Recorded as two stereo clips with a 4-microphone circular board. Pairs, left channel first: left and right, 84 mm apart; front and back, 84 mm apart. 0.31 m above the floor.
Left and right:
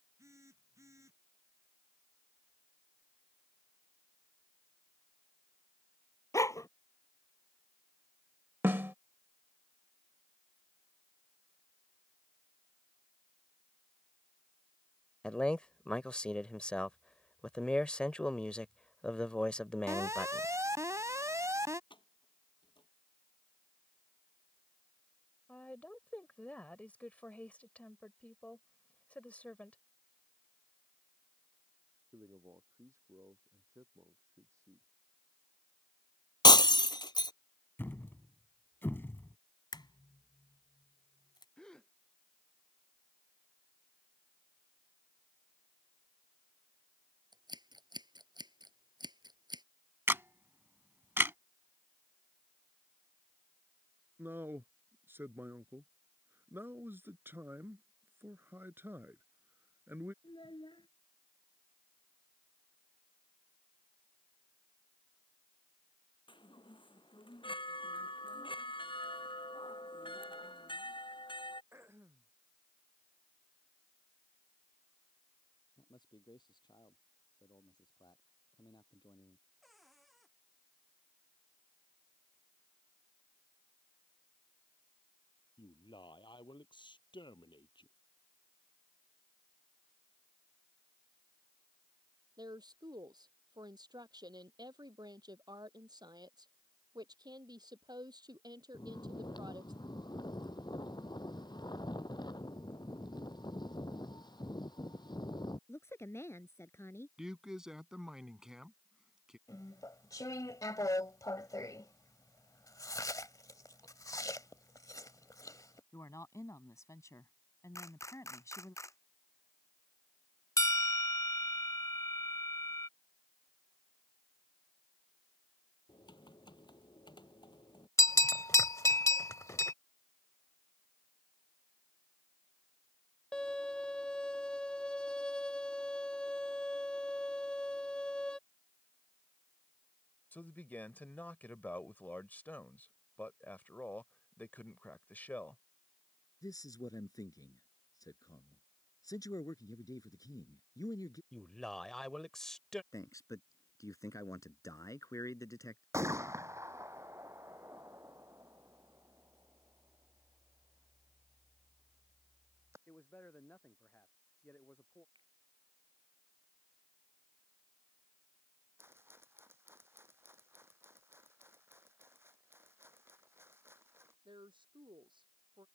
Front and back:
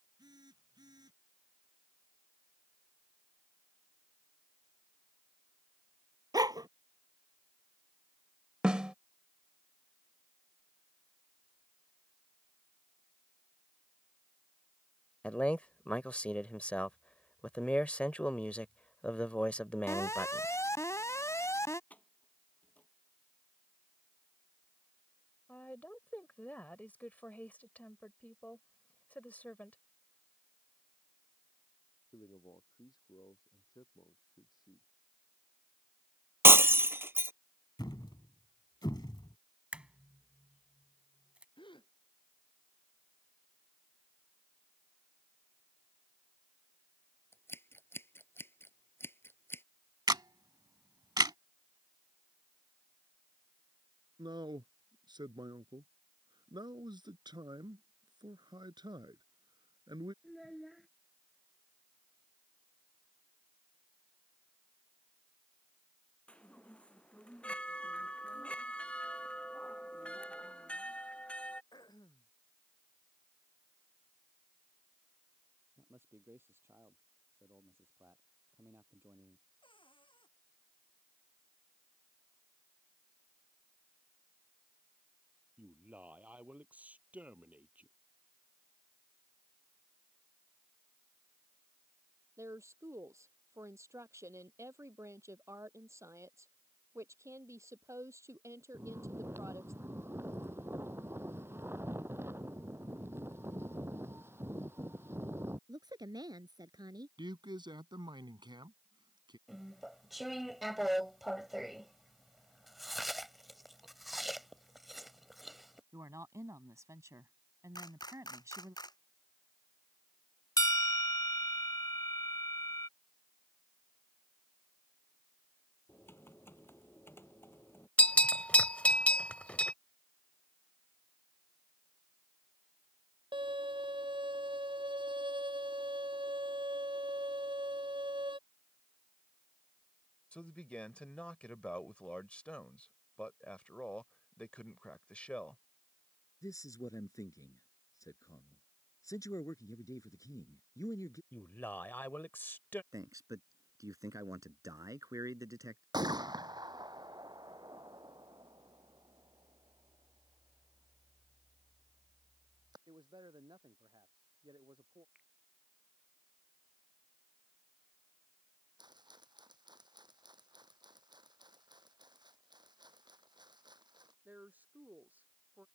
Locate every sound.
0.2 s a phone buzzing: 145° right
6.3 s a dog barking: 140° left
8.6 s a snare drum: 115° right
15.2 s a man speaking: 40° left
19.9 s an alarm: 45° right
21.9 s keys jangling: 75° left
25.5 s a woman speaking: 40° left
32.1 s a man speaking: 35° right
36.4 s breaking glass: 120° left
37.8 s a thud: 25° left
39.7 s a crack: 105° left
41.6 s a gasp: 10° left
47.3 s scissors: 60° right
50.1 s a camera shutter: 150° right
54.2 s a man speaking: 155° right
60.2 s a child speaking: 90° left
66.3 s a chime: 75° left
71.7 s throat clearing: 30° right
75.8 s a man speaking: 120° left
79.6 s a cupboard door: straight ahead
85.6 s a man speaking: 110° left
92.4 s a woman speaking: 125° right
98.7 s snoring: 120° left
105.7 s a woman speaking: 145° left
107.2 s a man speaking: 170° right
109.5 s chewing: 95° left
115.9 s a woman speaking: 135° left
117.8 s a camera shutter: 35° left
120.6 s a bell: 45° left
125.9 s typing on a keyboard: 65° left
128.0 s a bell: 65° left
133.3 s a violin: 170° left
140.3 s a man speaking: 55° left
146.4 s a man speaking: 50° left
151.3 s a man speaking: 15° left
152.9 s a man speaking: 135° left
155.9 s a gunshot: 145° right
162.9 s a man speaking: 155° left
165.2 s a finger snap: 105° right
168.8 s a rattle: 150° right
174.2 s a woman speaking: 110° right